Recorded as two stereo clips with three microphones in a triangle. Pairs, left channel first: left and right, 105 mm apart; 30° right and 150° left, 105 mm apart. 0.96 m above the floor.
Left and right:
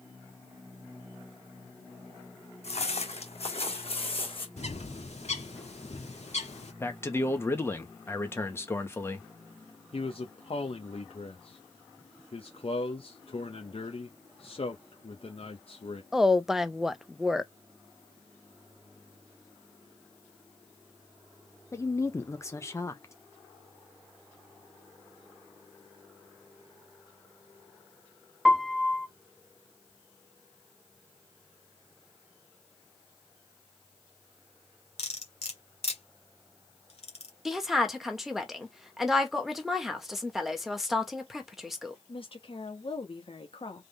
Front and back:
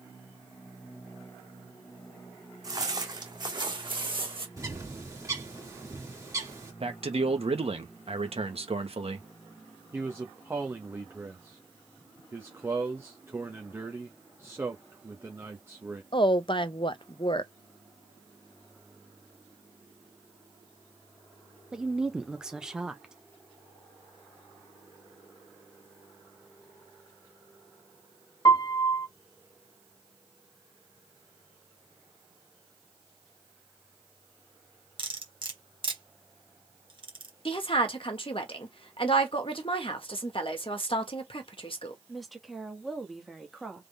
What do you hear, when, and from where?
2.6 s footsteps: 95° left, 2.5 m; by 4.5 s 120° left, 2.5 m
4.6 s a bird: 90° left, 1.7 m
6.8 s a man speaking: 155° left, 1.3 m
9.9 s a man speaking: 85° left, 0.8 m
16.1 s a woman speaking: 5° right, 0.6 m
21.7 s a woman speaking: 75° left, 0.7 m
28.4 s a piano: 5° right, 0.6 m
35.0 s cutlery clinking: 110° left, 1.4 m
37.5 s a woman speaking: straight ahead, 1.4 m
42.1 s a woman speaking: 60° left, 1.5 m